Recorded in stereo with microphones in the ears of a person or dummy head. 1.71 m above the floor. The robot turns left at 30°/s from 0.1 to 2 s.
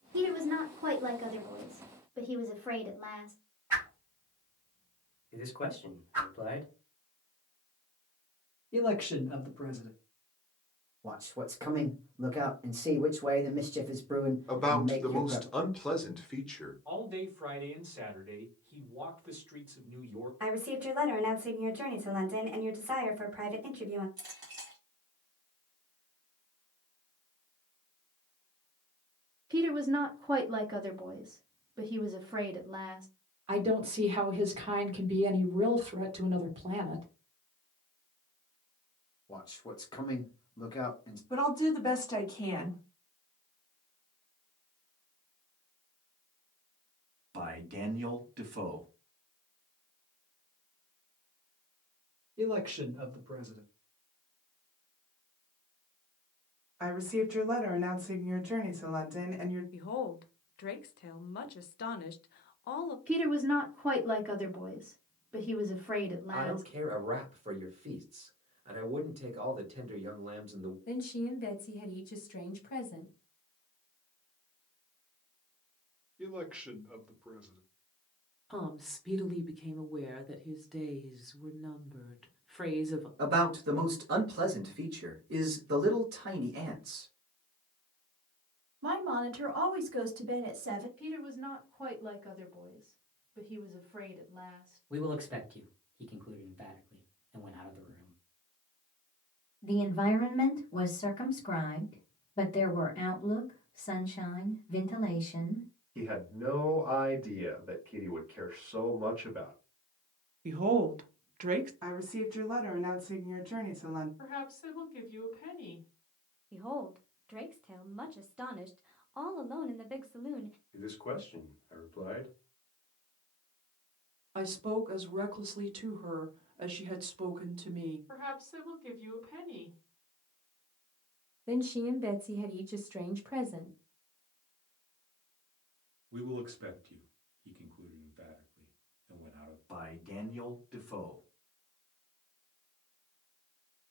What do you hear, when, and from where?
0.1 s a woman speaking: 115° right, 1.2 m; by 3.3 s 170° right, 1.2 m
3.7 s a whoosh: 15° right (ahead or behind), 1.3 m
5.3 s a man speaking: 35° left (ahead or behind), 1.3 m
8.7 s a man speaking: 10° left (ahead or behind), 1.0 m
11.0 s a man speaking: 15° right (ahead or behind), 0.7 m
14.5 s a man speaking: centre (ahead or behind), 0.8 m
16.9 s a man speaking: 10° right (ahead or behind), 1.6 m
20.4 s a woman speaking: 10° right (ahead or behind), 1.6 m
24.2 s a clink: 20° right (ahead or behind), 1.5 m
29.5 s a woman speaking: 20° right (ahead or behind), 0.6 m
33.5 s a woman speaking: 30° right (ahead or behind), 1.0 m
39.3 s a man speaking: 15° left (ahead or behind), 0.9 m
41.3 s a woman speaking: 15° left (ahead or behind), 1.5 m
47.3 s a man speaking: 55° right (ahead or behind), 1.1 m
52.4 s a man speaking: 20° right (ahead or behind), 1.2 m
56.8 s a woman speaking: 5° right (ahead or behind), 1.7 m
59.7 s a woman speaking: 50° left (ahead or behind), 0.6 m
63.1 s a woman speaking: 5° right (ahead or behind), 0.8 m
66.3 s a man speaking: 30° right (ahead or behind), 1.0 m
70.9 s a woman speaking: 45° left (ahead or behind), 1.2 m
76.2 s a man speaking: 5° right (ahead or behind), 0.7 m
78.5 s a woman speaking: centre (ahead or behind), 0.8 m
83.2 s a man speaking: 55° right (ahead or behind), 0.9 m
88.8 s a woman speaking: 75° right (ahead or behind), 1.1 m
91.0 s a woman speaking: 5° right (ahead or behind), 1.8 m
94.9 s a man speaking: 10° right (ahead or behind), 1.2 m
99.6 s a woman speaking: 25° left (ahead or behind), 0.9 m
106.0 s a man speaking: 10° right (ahead or behind), 1.9 m
110.5 s a woman speaking: 35° right (ahead or behind), 0.6 m
111.8 s a woman speaking: 25° right (ahead or behind), 1.4 m
114.2 s a woman speaking: 40° left (ahead or behind), 1.6 m
116.5 s a woman speaking: 5° right (ahead or behind), 0.5 m
120.7 s a man speaking: 25° left (ahead or behind), 1.3 m
124.3 s a woman speaking: 30° right (ahead or behind), 0.8 m
128.1 s a woman speaking: 10° right (ahead or behind), 1.6 m
131.5 s a woman speaking: 10° right (ahead or behind), 0.7 m
136.1 s a man speaking: 60° right (ahead or behind), 0.8 m
139.7 s a man speaking: centre (ahead or behind), 1.3 m